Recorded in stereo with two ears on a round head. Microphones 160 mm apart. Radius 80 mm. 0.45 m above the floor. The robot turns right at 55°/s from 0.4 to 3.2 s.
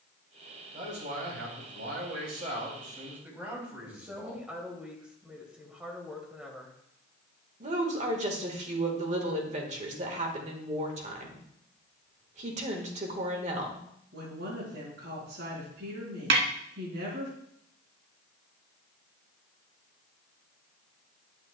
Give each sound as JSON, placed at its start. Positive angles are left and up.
{"t": 0.7, "sound": "a man speaking", "azimuth_deg": -145, "distance_m": 3.0}
{"t": 3.8, "sound": "a woman speaking", "side_deg": -5, "distance_m": 2.0}
{"t": 7.6, "sound": "a woman speaking", "side_deg": -40, "distance_m": 1.7}
{"t": 14.1, "sound": "a woman speaking", "side_deg": -60, "distance_m": 4.5}
{"t": 16.3, "sound": "a snare drum", "side_deg": -70, "distance_m": 1.6}